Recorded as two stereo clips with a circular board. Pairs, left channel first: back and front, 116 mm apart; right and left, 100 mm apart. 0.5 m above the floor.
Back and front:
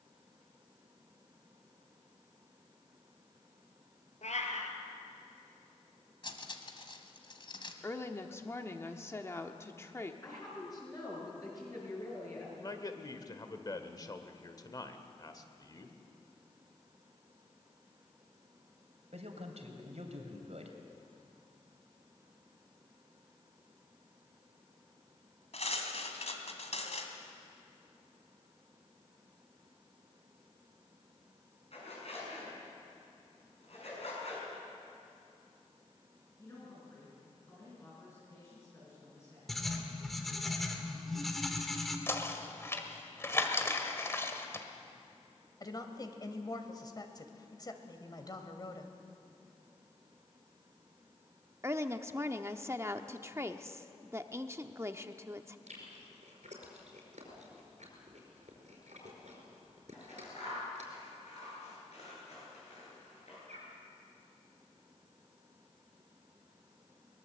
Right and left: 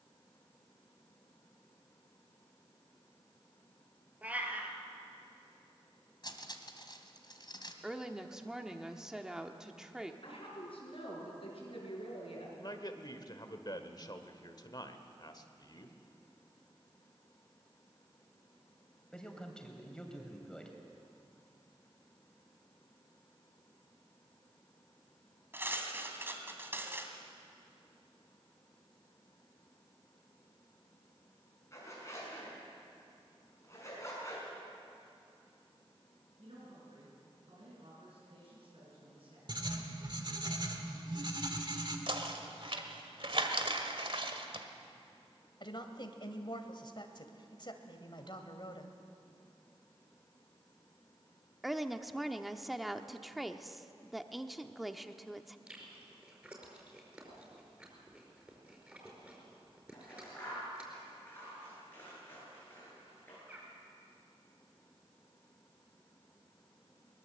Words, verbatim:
Early next morning I set out to trek. I happen to know the king of your area. Can I get leave to have a bed and shelter here tonight? Asked the youth. But he'll come too, and you'll do him good. I do not think any mortal suspects it, except maybe my daughter Rhoda. Early next morning I set out to trace the ancient glacier to its...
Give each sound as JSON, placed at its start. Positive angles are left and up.
{"t": 4.2, "sound": "a cat meowing", "azimuth_deg": 165, "distance_m": 2.0}
{"t": 6.2, "sound": "cutlery clinking", "azimuth_deg": -135, "distance_m": 1.7}
{"t": 7.8, "sound": "a woman speaking", "azimuth_deg": 165, "distance_m": 1.2}
{"t": 10.2, "sound": "a woman speaking", "azimuth_deg": -120, "distance_m": 7.5}
{"t": 12.6, "sound": "a man speaking", "azimuth_deg": -130, "distance_m": 1.6}
{"t": 19.1, "sound": "a man speaking", "azimuth_deg": -10, "distance_m": 2.5}
{"t": 25.5, "sound": "cutlery clinking", "azimuth_deg": 160, "distance_m": 2.0}
{"t": 31.7, "sound": "a zipper", "azimuth_deg": -150, "distance_m": 6.5}
{"t": 36.4, "sound": "a man speaking", "azimuth_deg": 115, "distance_m": 5.5}
{"t": 39.5, "sound": "writing", "azimuth_deg": 90, "distance_m": 1.9}
{"t": 42.1, "sound": "knocking", "azimuth_deg": 115, "distance_m": 1.7}
{"t": 45.6, "sound": "a woman speaking", "azimuth_deg": -125, "distance_m": 2.0}
{"t": 51.6, "sound": "a woman speaking", "azimuth_deg": 0, "distance_m": 0.8}
{"t": 55.7, "sound": "chewing", "azimuth_deg": 15, "distance_m": 5.0}
{"t": 59.9, "sound": "scissors", "azimuth_deg": -160, "distance_m": 10.0}
{"t": 63.5, "sound": "a bird", "azimuth_deg": 20, "distance_m": 6.0}